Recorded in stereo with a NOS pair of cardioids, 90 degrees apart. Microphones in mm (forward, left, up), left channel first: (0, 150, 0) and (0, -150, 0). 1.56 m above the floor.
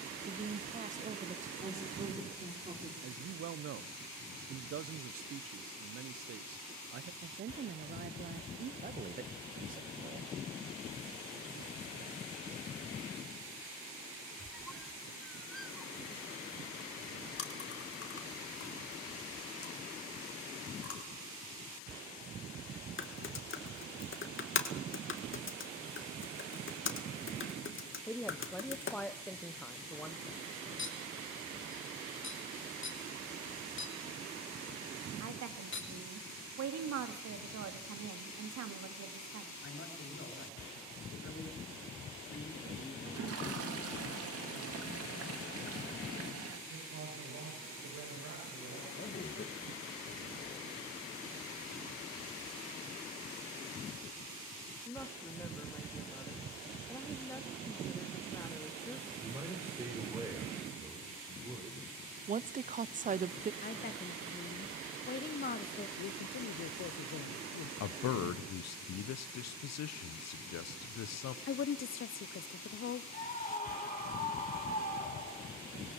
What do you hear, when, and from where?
0.2 s a woman speaking: 25° right, 1.3 m
1.6 s a woman speaking: 25° right, 4 m
3.0 s a man speaking: 50° right, 0.7 m
7.2 s a woman speaking: 35° right, 0.8 m
8.8 s a man speaking: 30° right, 1.4 m
14.4 s a squeak: straight ahead, 1.5 m
17.4 s chewing: 50° left, 2.5 m
23.0 s typing on a keyboard: 40° left, 2 m
28.1 s a woman speaking: 5° left, 0.9 m
30.8 s a clink: 40° left, 2.5 m
35.2 s a woman speaking: 65° right, 2.5 m
39.6 s a man speaking: 45° left, 5 m
43.0 s a toilet flushing: 55° right, 1.8 m
46.7 s a man speaking: 65° right, 8 m
49.0 s a man speaking: 35° left, 2.0 m
54.9 s a woman speaking: 10° left, 2 m
59.2 s a man speaking: 10° right, 4.5 m
62.3 s a woman speaking: 25° right, 0.6 m
63.6 s a woman speaking: 30° left, 1.3 m
66.0 s a man speaking: 65° left, 0.7 m
67.8 s a man speaking: 60° left, 0.7 m
71.5 s a woman speaking: 45° left, 0.6 m
73.1 s a scream: 30° left, 5.5 m